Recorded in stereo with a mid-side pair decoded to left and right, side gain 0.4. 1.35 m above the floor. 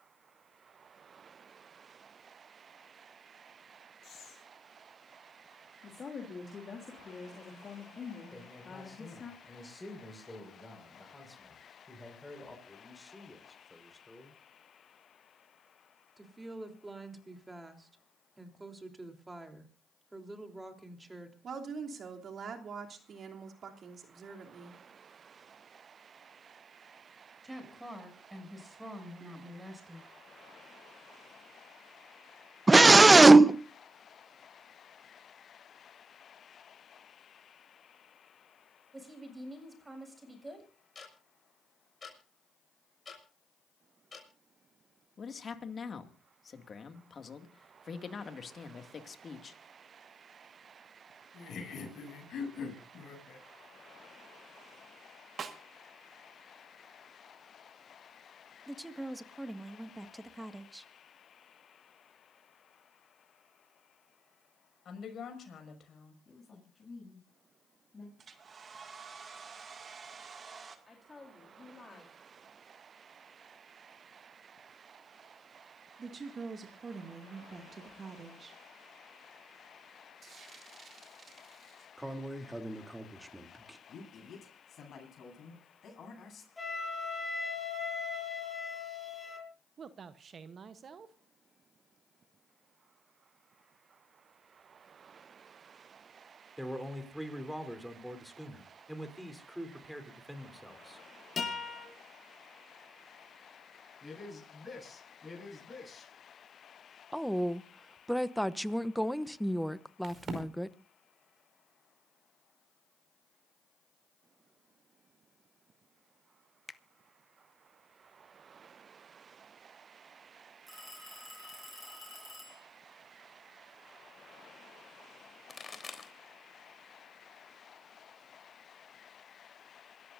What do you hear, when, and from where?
4.0 s breathing: 50° left, 6 m
5.8 s a woman speaking: 40° left, 3 m
8.3 s a man speaking: 10° left, 6 m
12.7 s a man speaking: 10° left, 4.5 m
16.2 s a woman speaking: 25° right, 3.5 m
21.4 s a woman speaking: 60° right, 3 m
27.4 s a woman speaking: 20° right, 7.5 m
32.7 s a scream: 30° right, 0.8 m
38.9 s a woman speaking: 25° right, 7 m
41.0 s ticking: 35° left, 7 m
45.2 s a man speaking: 40° left, 2 m
51.3 s laughter: 65° left, 7.5 m
55.4 s a snare drum: 60° right, 1.8 m
58.7 s a woman speaking: 15° right, 1.9 m
64.8 s a woman speaking: 55° left, 6 m
66.2 s a woman speaking: 30° left, 8 m
68.2 s a hair dryer: 50° right, 2 m
70.9 s a woman speaking: 20° left, 3.5 m
76.0 s a woman speaking: 50° right, 2.5 m
80.2 s frying: 55° right, 4 m
82.0 s a man speaking: 15° right, 3 m
83.9 s a man speaking: 60° left, 9 m
86.6 s a flute: 15° left, 7 m
89.8 s a man speaking: 55° right, 1.0 m
96.6 s a man speaking: 10° right, 3.5 m
101.4 s a guitar: 35° left, 9 m
104.0 s a man speaking: 20° left, 10 m
107.1 s a woman speaking: 5° right, 1.0 m
110.0 s a crack: 60° right, 5.5 m
116.7 s a finger snap: 25° left, 0.7 m
120.7 s a phone ringing: 15° right, 8.5 m
125.5 s a pop: 30° left, 3.5 m